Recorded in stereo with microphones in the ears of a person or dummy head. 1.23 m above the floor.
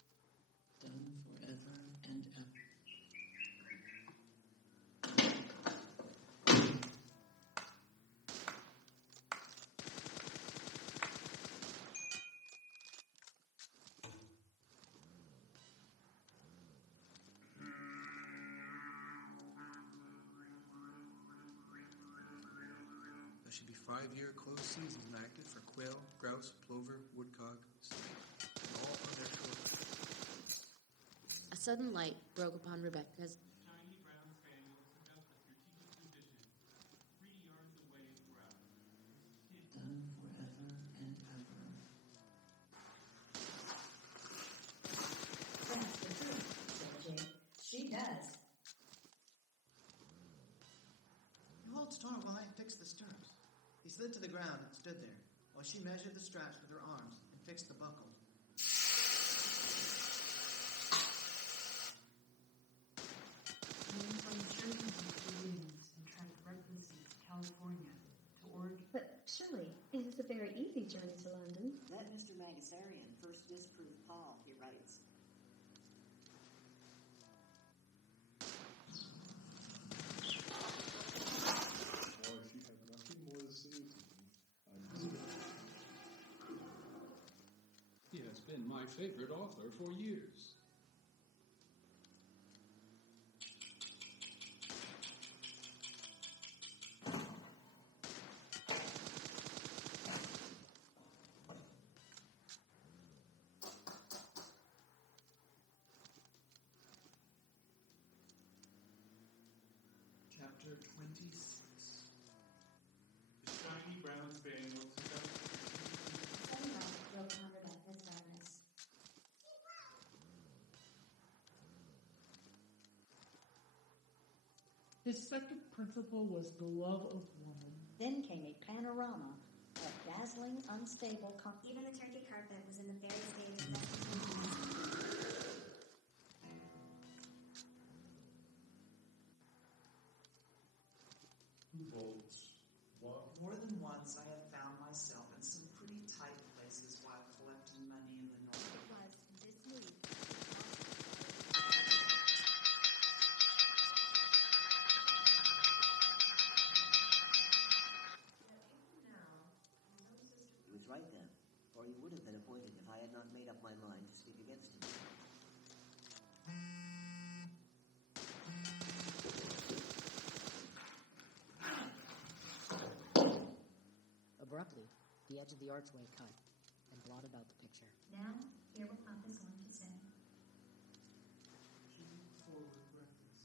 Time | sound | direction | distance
0.8 | a woman speaking | 55° left (ahead or behind) | 3.5 m
2.5 | a bird | 55° left (ahead or behind) | 1.0 m
5.0 | a door slam | 80° left | 1.6 m
6.8 | a clap | 5° right (ahead or behind) | 1.7 m
11.9 | a chime | 40° left (ahead or behind) | 3.5 m
14.0 | a thud | 35° left (ahead or behind) | 1.1 m
17.4 | singing | 75° left (ahead or behind) | 3.5 m
23.4 | a man speaking | 80° left | 1.2 m
29.6 | a dropped coin | 15° right (ahead or behind) | 1.5 m
31.5 | a woman speaking | 60° right (ahead or behind) | 0.6 m
33.5 | a man speaking | 50° left (ahead or behind) | 8 m
39.7 | a woman speaking | 55° left (ahead or behind) | 7.5 m
42.7 | footsteps | 65° left (ahead or behind) | 2.5 m
45.7 | a woman speaking | 45° left (ahead or behind) | 4 m
51.6 | a man speaking | 75° left (ahead or behind) | 2 m
58.6 | frying | 55° left (ahead or behind) | 1.3 m
60.9 | a snare drum | 55° left (ahead or behind) | 2 m
63.9 | a woman speaking | 10° left (ahead or behind) | 5.5 m
68.9 | a woman speaking | 20° left (ahead or behind) | 2.0 m
71.9 | a woman speaking | 15° left (ahead or behind) | 3 m
78.9 | a bird | 75° left (ahead or behind) | 0.9 m
80.5 | footsteps | centre (ahead or behind) | 2.5 m
82.2 | a man speaking | 25° left (ahead or behind) | 3 m
84.7 | a toilet flushing | 80° left | 5.5 m
88.1 | a man speaking | 40° left (ahead or behind) | 1.7 m
93.4 | ticking | 30° left (ahead or behind) | 4.5 m
97.0 | a drawer | 25° left (ahead or behind) | 0.7 m
103.6 | running footsteps | 65° left (ahead or behind) | 3 m
110.3 | a woman speaking | 50° left (ahead or behind) | 1.8 m
113.4 | a man speaking | 50° left (ahead or behind) | 3.5 m
116.3 | a woman speaking | 70° left (ahead or behind) | 4.5 m
119.4 | a child speaking | 55° left (ahead or behind) | 6 m
125.0 | a woman speaking | 55° left (ahead or behind) | 1.2 m
128.0 | a woman speaking | 30° left (ahead or behind) | 1.8 m
131.6 | a woman speaking | 70° left (ahead or behind) | 3.5 m
133.6 | laughter | 65° left (ahead or behind) | 5 m
136.4 | a guitar | 70° left (ahead or behind) | 9 m
141.7 | a man speaking | 50° left (ahead or behind) | 5.5 m
143.3 | a woman speaking | 70° left (ahead or behind) | 4 m
148.7 | a woman speaking | 60° left (ahead or behind) | 2 m
151.5 | a bell | 65° left (ahead or behind) | 0.7 m
158.4 | a woman speaking | 55° left (ahead or behind) | 6.5 m
160.7 | a man speaking | 15° left (ahead or behind) | 1.8 m
166.4 | a phone buzzing | 55° left (ahead or behind) | 0.7 m
169.2 | a zipper | 75° left (ahead or behind) | 3.5 m
174.4 | a man speaking | 20° left (ahead or behind) | 0.6 m
178.1 | a woman speaking | 10° left (ahead or behind) | 6.5 m
181.9 | a woman speaking | 85° left | 4 m